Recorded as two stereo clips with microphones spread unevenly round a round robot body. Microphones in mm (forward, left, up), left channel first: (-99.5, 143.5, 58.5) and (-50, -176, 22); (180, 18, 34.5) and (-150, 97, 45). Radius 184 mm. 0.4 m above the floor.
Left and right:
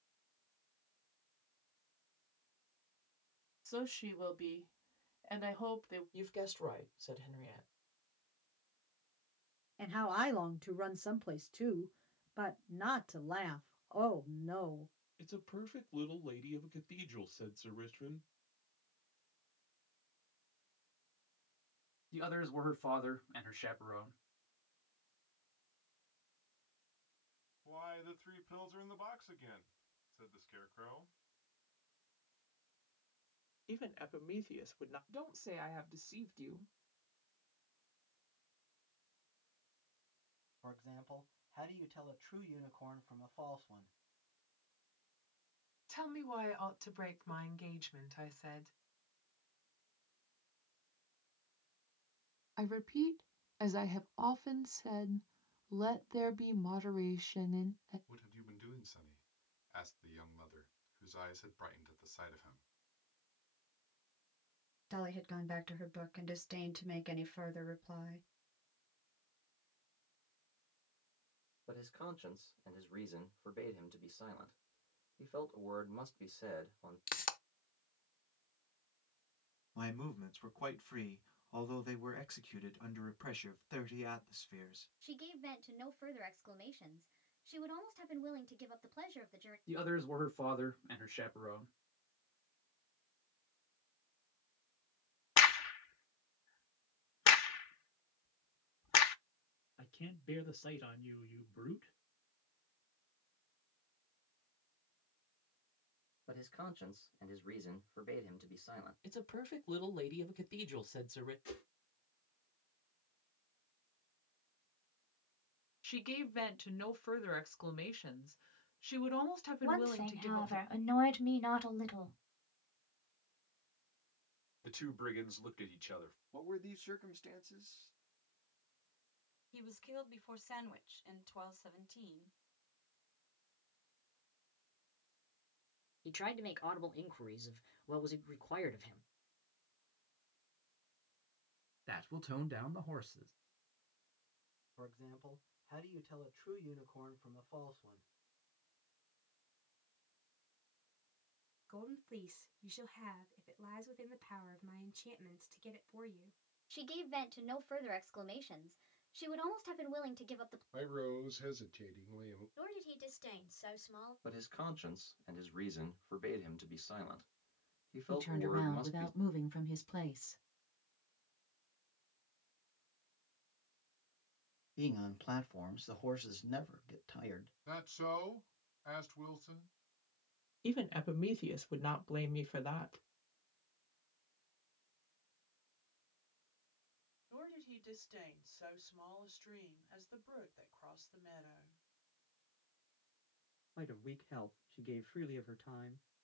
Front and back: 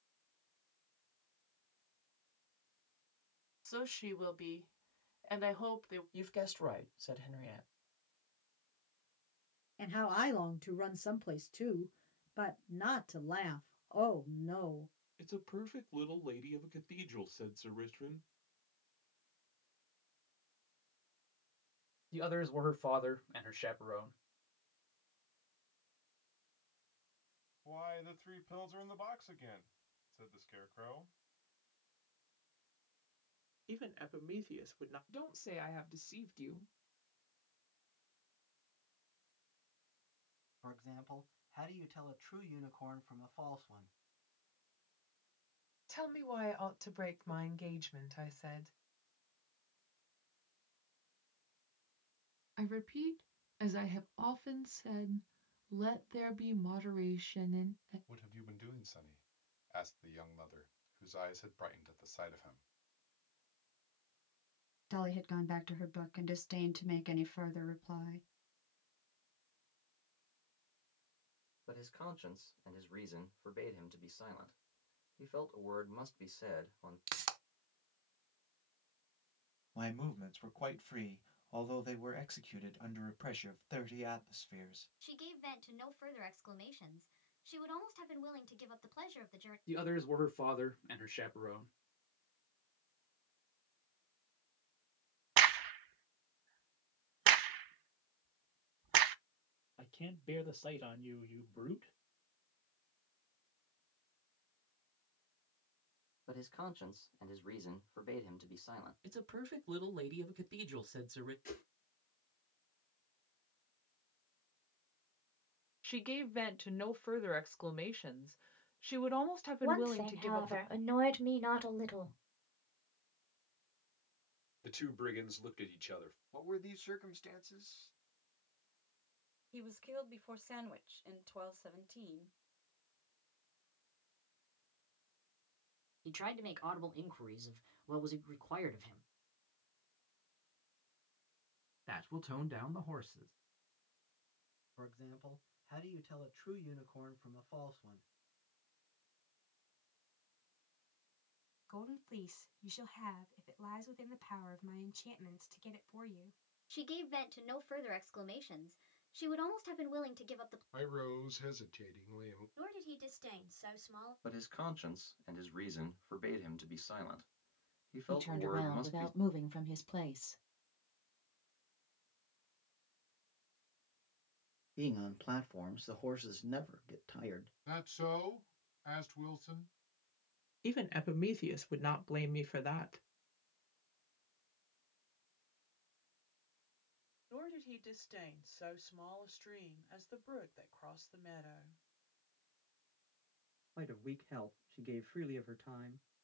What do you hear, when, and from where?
3.6 s a woman speaking: 15° left, 2.5 m
6.1 s a woman speaking: 25° left, 2.5 m
9.8 s a woman speaking: 15° right, 0.8 m
15.2 s a man speaking: 35° left, 1.5 m
22.1 s a man speaking: 60° left, 1.8 m
27.6 s a man speaking: 45° left, 2.5 m
33.7 s a woman speaking: 130° left, 1.1 m
35.1 s a woman speaking: 25° right, 0.9 m
40.6 s a man speaking: 20° left, 2.5 m
45.9 s a woman speaking: 65° left, 2 m
52.6 s a woman speaking: 150° right, 1.0 m
58.1 s a man speaking: 45° left, 2.5 m
64.9 s a woman speaking: straight ahead, 2 m
71.7 s a man speaking: 20° left, 2 m
77.1 s a pop: 165° left, 0.7 m
79.8 s a man speaking: 60° left, 2 m
85.0 s a woman speaking: 5° right, 1.7 m
89.7 s a man speaking: 15° left, 1.3 m
95.4 s a crack: 140° left, 0.6 m
99.8 s a man speaking: 50° left, 1.3 m
106.3 s a man speaking: 30° left, 2 m
109.0 s a man speaking: 120° left, 1.5 m
111.5 s a whoosh: 55° left, 1.4 m
115.8 s a woman speaking: 70° left, 1.1 m
119.6 s a woman speaking: 70° left, 1.9 m
124.6 s a man speaking: 40° left, 2.5 m
126.3 s a man speaking: 15° left, 2 m
129.5 s a woman speaking: 80° left, 1.5 m
136.1 s a man speaking: 155° left, 1.4 m
141.9 s a man speaking: 105° right, 1.5 m
144.8 s a man speaking: 30° left, 2.5 m
151.7 s a woman speaking: straight ahead, 1.8 m
156.7 s a woman speaking: straight ahead, 1.3 m
160.7 s a man speaking: 15° right, 1.5 m
162.6 s a woman speaking: 140° left, 1.5 m
164.2 s a man speaking: 35° left, 1.8 m
168.1 s a woman speaking: 50° left, 1.5 m
174.8 s a man speaking: 65° left, 1.2 m
177.7 s a man speaking: 40° left, 2.5 m
180.6 s a woman speaking: 25° left, 1.1 m
187.3 s a woman speaking: 45° left, 2.5 m
193.8 s a man speaking: 85° left, 1.3 m